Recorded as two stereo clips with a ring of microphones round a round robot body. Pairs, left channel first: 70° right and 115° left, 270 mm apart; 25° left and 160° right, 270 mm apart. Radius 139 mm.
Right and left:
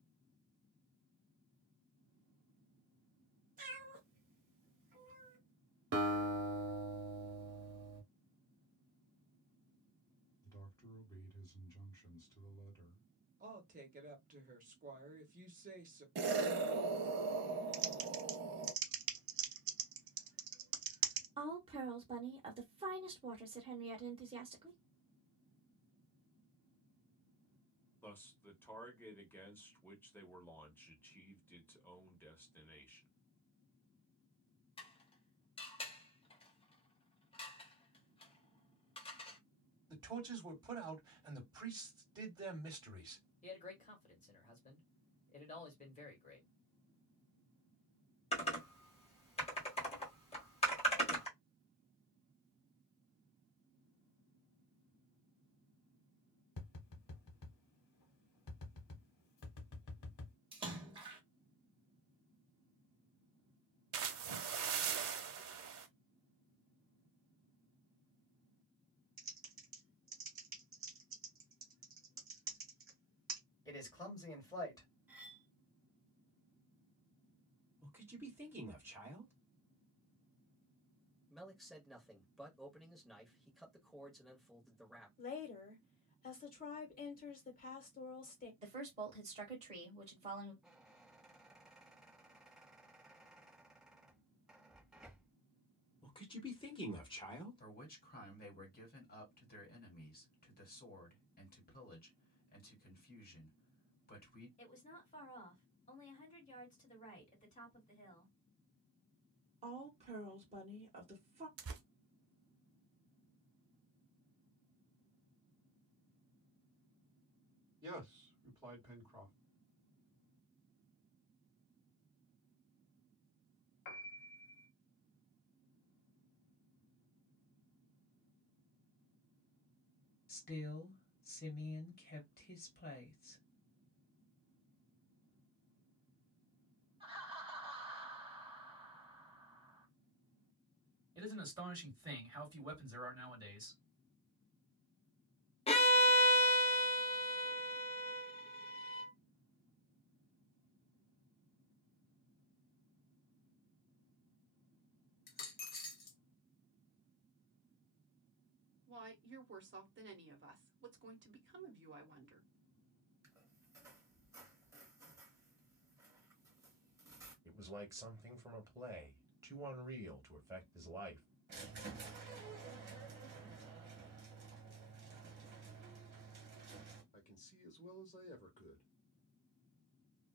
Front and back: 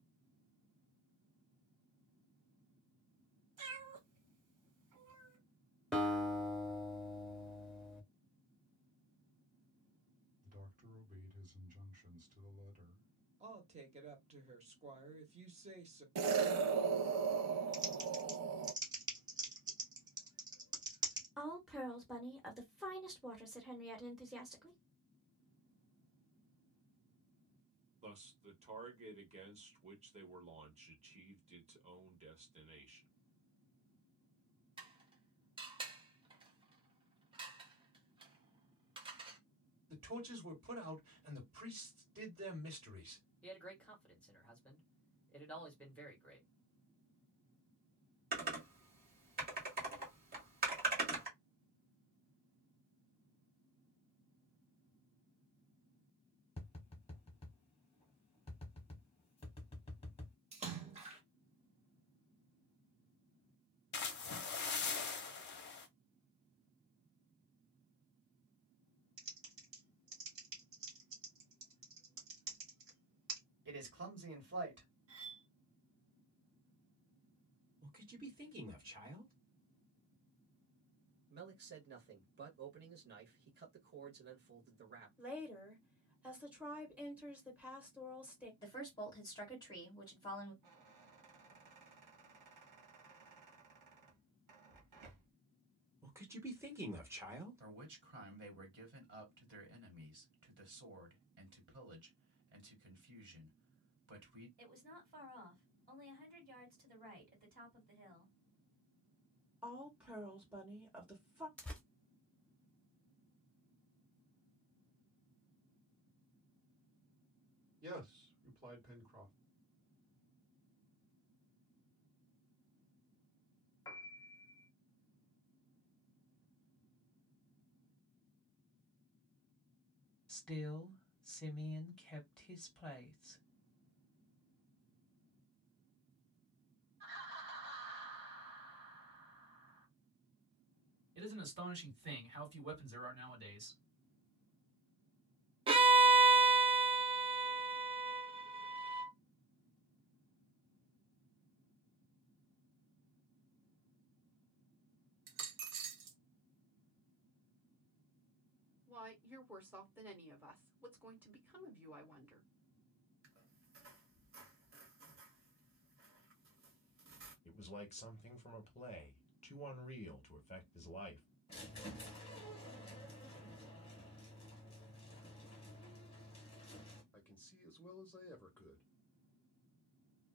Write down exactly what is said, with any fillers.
Doctor obeyed his injunctions to the letter. I'll take it up to her, Squire, if you say so. All pearls, Bunny, of the finest water, said Henrietta enthusiastically. Thus, the target against which they were launched achieved its own destination. The torches were put out, and the priests did their mysteries. He had great confidence in her husband. It had always been very great. It is clumsy in flight. What could you be thinking of, child? Melek said nothing, but opening his knife, he cut the cords and unfolded the wrap. Later, as the tribe enters the pastoral stick, the first bolt had struck a tree, which had fallen. What could you be thinking of, child? For which crime they were given up to their enemies, to the sword, and to pillage, and to confusion. But we... It was not far off, only a hundred yards to the right, at the top of the hill. All pearls, Bunny, of the fuck... Yes, replied Pencroft. Still, Simeon kept his place. It is an astonishing thing how few weapons there are nowadays. Why, you're worse off than any of us. What's going to become of you, I wonder? It was like something from a play, too unreal to affect his life. I can see as well as I ever could.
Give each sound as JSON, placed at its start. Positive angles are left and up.
{"t": 3.6, "sound": "a cat meowing", "azimuth_deg": 175, "distance_m": 1.4}
{"t": 5.9, "sound": "a guitar", "azimuth_deg": 110, "distance_m": 1.0}
{"t": 10.4, "sound": "a man speaking", "azimuth_deg": -135, "distance_m": 1.7}
{"t": 13.4, "sound": "a woman speaking", "azimuth_deg": 155, "distance_m": 1.0}
{"t": 16.1, "sound": "an explosion", "azimuth_deg": 170, "distance_m": 0.5}
{"t": 17.7, "sound": "typing on a keyboard", "azimuth_deg": 125, "distance_m": 0.6}
{"t": 21.4, "sound": "a woman speaking", "azimuth_deg": 115, "distance_m": 0.8}
{"t": 28.0, "sound": "a man speaking", "azimuth_deg": -140, "distance_m": 0.9}
{"t": 34.8, "sound": "dishes clattering", "azimuth_deg": -110, "distance_m": 0.6}
{"t": 39.9, "sound": "a man speaking", "azimuth_deg": 175, "distance_m": 1.8}
{"t": 43.4, "sound": "a man speaking", "azimuth_deg": -55, "distance_m": 1.3}
{"t": 48.3, "sound": "typing on a keyboard", "azimuth_deg": -125, "distance_m": 1.3}
{"t": 56.6, "sound": "tapping", "azimuth_deg": -45, "distance_m": 0.8}
{"t": 60.5, "sound": "a splash", "azimuth_deg": 165, "distance_m": 1.0}
{"t": 63.9, "sound": "a splash", "azimuth_deg": 75, "distance_m": 0.7}
{"t": 69.2, "sound": "typing on a keyboard", "azimuth_deg": 170, "distance_m": 1.6}
{"t": 73.7, "sound": "a man speaking", "azimuth_deg": -140, "distance_m": 1.7}
{"t": 75.1, "sound": "cutlery clinking", "azimuth_deg": -165, "distance_m": 0.7}
{"t": 77.8, "sound": "a woman speaking", "azimuth_deg": -175, "distance_m": 1.5}
{"t": 81.3, "sound": "a man speaking", "azimuth_deg": -155, "distance_m": 1.0}
{"t": 85.2, "sound": "a woman speaking", "azimuth_deg": -80, "distance_m": 1.3}
{"t": 88.6, "sound": "a woman speaking", "azimuth_deg": 80, "distance_m": 1.1}
{"t": 90.6, "sound": "a squeak", "azimuth_deg": -160, "distance_m": 1.3}
{"t": 96.0, "sound": "a woman speaking", "azimuth_deg": -95, "distance_m": 0.9}
{"t": 97.6, "sound": "a man speaking", "azimuth_deg": -120, "distance_m": 1.6}
{"t": 104.6, "sound": "a woman speaking", "azimuth_deg": -115, "distance_m": 1.8}
{"t": 109.6, "sound": "a woman speaking", "azimuth_deg": 125, "distance_m": 1.0}
{"t": 111.6, "sound": "tearing paper", "azimuth_deg": 105, "distance_m": 0.7}
{"t": 117.8, "sound": "a man speaking", "azimuth_deg": 170, "distance_m": 1.5}
{"t": 123.8, "sound": "a piano", "azimuth_deg": -55, "distance_m": 0.6}
{"t": 130.3, "sound": "a woman speaking", "azimuth_deg": -65, "distance_m": 1.5}
{"t": 137.0, "sound": "laughter", "azimuth_deg": 175, "distance_m": 1.7}
{"t": 141.2, "sound": "a man speaking", "azimuth_deg": 180, "distance_m": 1.9}
{"t": 145.7, "sound": "a violin", "azimuth_deg": -110, "distance_m": 0.5}
{"t": 155.3, "sound": "a dropped coin", "azimuth_deg": -125, "distance_m": 0.7}
{"t": 158.9, "sound": "a woman speaking", "azimuth_deg": 125, "distance_m": 1.1}
{"t": 163.2, "sound": "a squeak", "azimuth_deg": -170, "distance_m": 1.2}
{"t": 167.4, "sound": "a man speaking", "azimuth_deg": 50, "distance_m": 0.9}
{"t": 171.5, "sound": "a squeak", "azimuth_deg": 85, "distance_m": 1.1}
{"t": 177.1, "sound": "a man speaking", "azimuth_deg": -55, "distance_m": 0.9}